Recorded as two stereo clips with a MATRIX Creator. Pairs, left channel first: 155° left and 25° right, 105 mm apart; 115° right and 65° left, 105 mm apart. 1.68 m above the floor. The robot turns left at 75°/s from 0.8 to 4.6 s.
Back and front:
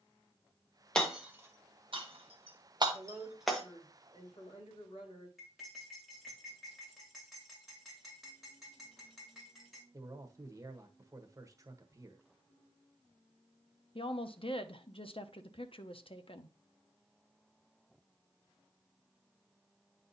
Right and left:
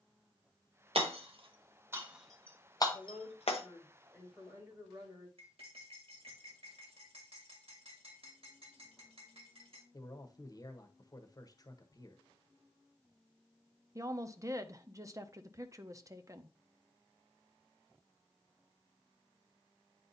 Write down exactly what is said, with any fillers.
Below triggered, and from under the runner. They were all through the airlock before the first truck appeared. He almost did, just after the picture was taken.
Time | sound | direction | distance
0.9 | hammering | 75° left | 1.1 m
2.9 | a woman speaking | 115° right | 4 m
5.4 | cutlery clinking | 65° left | 2 m
9.9 | a man speaking | 70° right | 0.9 m
13.9 | a woman speaking | 125° left | 0.7 m